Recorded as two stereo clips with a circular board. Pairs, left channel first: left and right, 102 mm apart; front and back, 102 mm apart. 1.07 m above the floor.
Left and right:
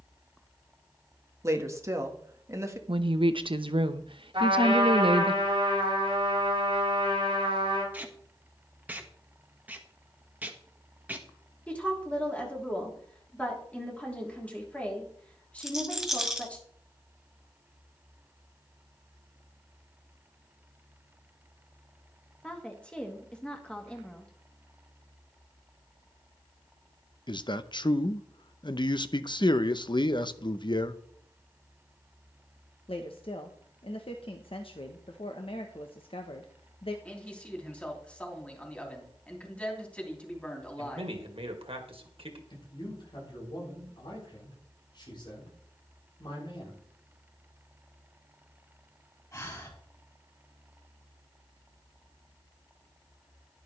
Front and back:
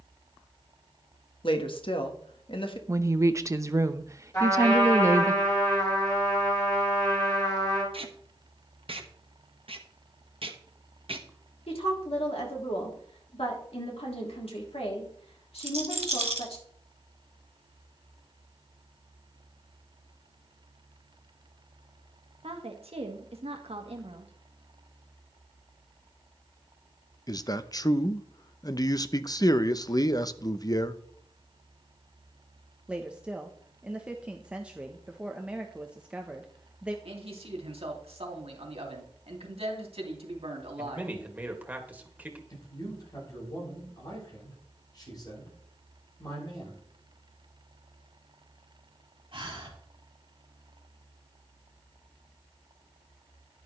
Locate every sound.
1.4 s a woman speaking: 30° right, 1.4 m
2.9 s a woman speaking: 120° right, 0.8 m
4.3 s a trumpet: 55° right, 5 m
7.9 s tape being pulled: 165° right, 1.2 m
11.7 s a woman speaking: 10° left, 3 m
15.6 s a rattle: straight behind, 2.0 m
22.4 s a woman speaking: 170° left, 1.4 m
27.3 s a man speaking: 50° left, 0.7 m
32.9 s a woman speaking: 100° left, 0.9 m
37.0 s a man speaking: 165° left, 2.5 m
40.8 s a man speaking: 105° right, 1.9 m
42.5 s a man speaking: 50° left, 6.5 m
49.3 s breathing: 145° left, 4.5 m